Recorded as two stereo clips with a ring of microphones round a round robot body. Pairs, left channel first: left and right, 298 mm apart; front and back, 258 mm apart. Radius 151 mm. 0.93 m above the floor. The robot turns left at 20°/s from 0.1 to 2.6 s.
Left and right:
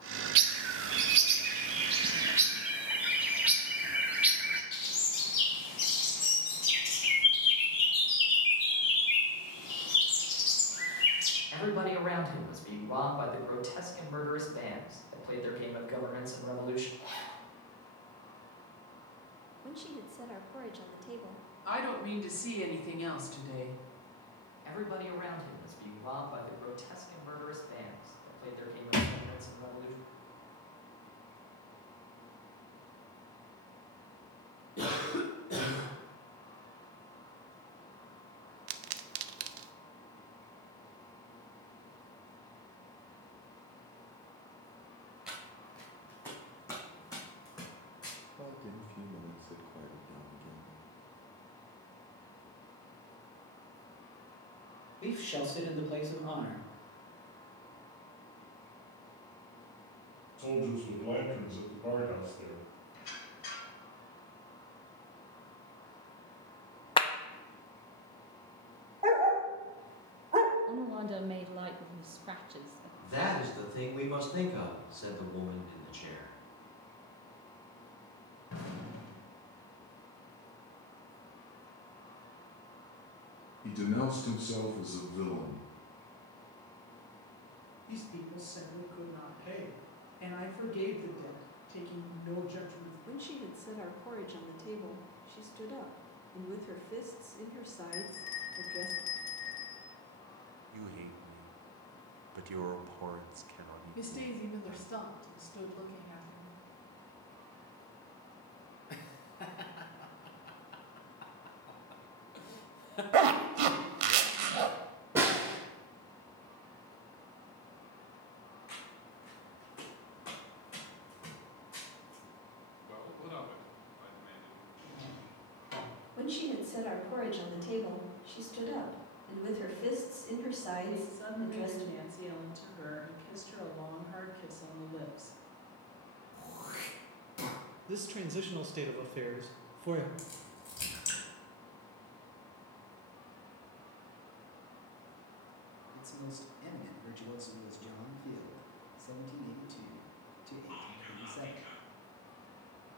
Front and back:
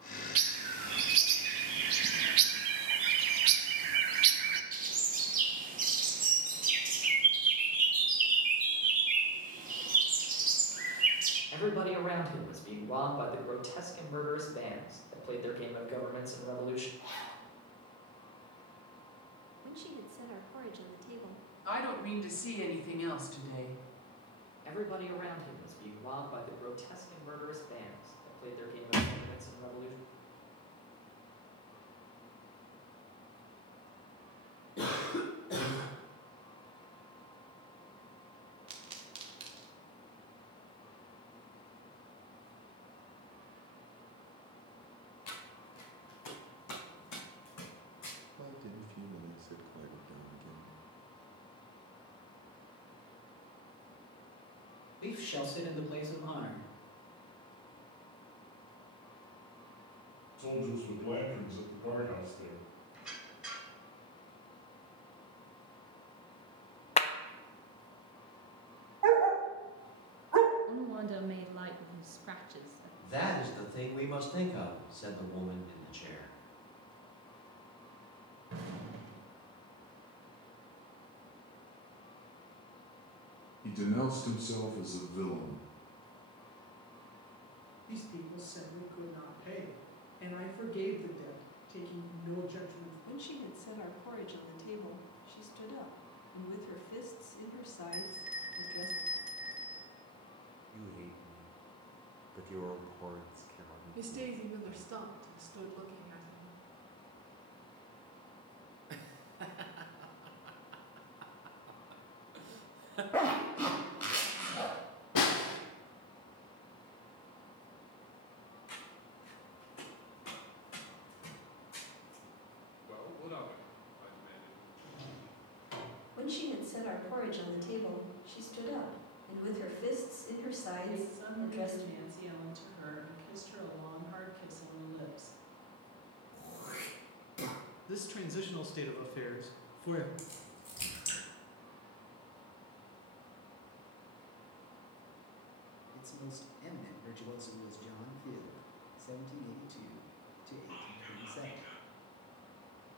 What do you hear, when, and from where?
0.3 s a bird: 130° right, 0.7 m; by 4.6 s 175° right, 0.7 m
4.7 s a bird: 120° left, 1.4 m
11.5 s a man speaking: 65° left, 2.5 m
17.0 s a zipper: 15° left, 4 m
19.6 s a woman speaking: straight behind, 1.3 m
21.6 s a woman speaking: 40° left, 1.9 m
24.6 s a man speaking: 65° left, 2.5 m
28.9 s a thud: 30° left, 3 m
34.8 s a cough: 45° left, 3 m
38.7 s a pop: 105° right, 0.6 m
45.3 s footsteps: 5° right, 1.4 m; by 48.2 s 15° left, 3.5 m
48.4 s a man speaking: 170° right, 0.9 m
55.0 s a man speaking: 20° left, 2.5 m
60.4 s a man speaking: 25° left, 3.5 m
62.9 s a squeak: 90° left, 2 m
67.0 s a clap: 35° left, 0.6 m
69.0 s a dog barking: 160° right, 1.3 m
70.7 s a woman speaking: 160° right, 0.7 m
73.0 s a man speaking: 40° left, 3.5 m
78.5 s an explosion: 140° left, 2.0 m
83.6 s a man speaking: 45° left, 1.3 m
87.9 s a woman speaking: 50° left, 3 m
93.1 s a woman speaking: 10° left, 1.2 m
97.9 s a bell: 95° left, 0.9 m
100.7 s a man speaking: 100° right, 0.8 m
104.0 s a woman speaking: 150° left, 1.6 m
108.9 s laughter: 145° left, 1.1 m
113.1 s a zipper: 85° right, 0.8 m
115.2 s a snare drum: 5° right, 0.9 m
118.7 s footsteps: 30° left, 3.5 m; by 122.2 s 40° left, 6 m
122.9 s a man speaking: 55° left, 2 m
124.8 s a drawer: 40° left, 1.9 m
126.2 s a woman speaking: 20° left, 3 m
130.9 s a woman speaking: 170° left, 2.0 m
136.3 s throat clearing: 45° left, 2.5 m
137.9 s a man speaking: 30° right, 0.8 m
140.2 s a crack: 60° left, 3 m
145.9 s a man speaking: 50° left, 1.7 m
150.7 s whispering: 55° left, 3.5 m